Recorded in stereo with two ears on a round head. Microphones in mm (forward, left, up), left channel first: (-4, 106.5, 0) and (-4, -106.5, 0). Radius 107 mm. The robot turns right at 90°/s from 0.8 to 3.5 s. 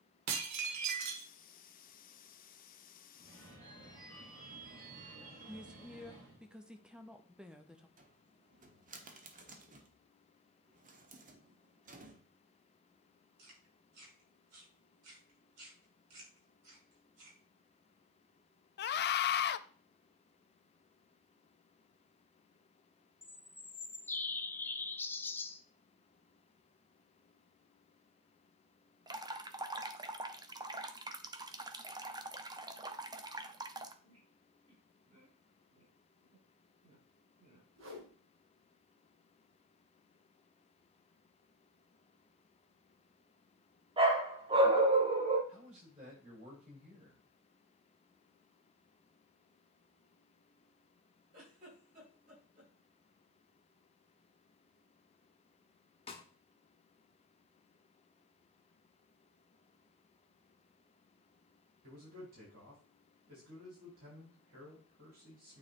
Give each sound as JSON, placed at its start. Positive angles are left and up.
{"t": 0.3, "sound": "dishes clattering", "azimuth_deg": -100, "distance_m": 1.5}
{"t": 3.1, "sound": "a phone ringing", "azimuth_deg": -85, "distance_m": 4.5}
{"t": 5.5, "sound": "a woman speaking", "side_deg": -5, "distance_m": 0.7}
{"t": 8.0, "sound": "a cupboard door", "side_deg": -35, "distance_m": 1.1}
{"t": 13.4, "sound": "chewing", "side_deg": -65, "distance_m": 4.5}
{"t": 18.8, "sound": "a scream", "side_deg": 45, "distance_m": 0.6}
{"t": 23.2, "sound": "a bird", "side_deg": 10, "distance_m": 0.5}
{"t": 29.1, "sound": "dripping", "side_deg": -15, "distance_m": 0.7}
{"t": 34.0, "sound": "a squeak", "side_deg": -25, "distance_m": 3.0}
{"t": 37.8, "sound": "a whoosh", "side_deg": -55, "distance_m": 3.0}
{"t": 44.0, "sound": "a dog barking", "side_deg": -25, "distance_m": 1.5}
{"t": 45.5, "sound": "a man speaking", "side_deg": -35, "distance_m": 5.0}
{"t": 51.3, "sound": "a giggle", "side_deg": -40, "distance_m": 4.5}
{"t": 56.1, "sound": "a snare drum", "side_deg": 25, "distance_m": 1.1}
{"t": 61.8, "sound": "a man speaking", "side_deg": -60, "distance_m": 4.5}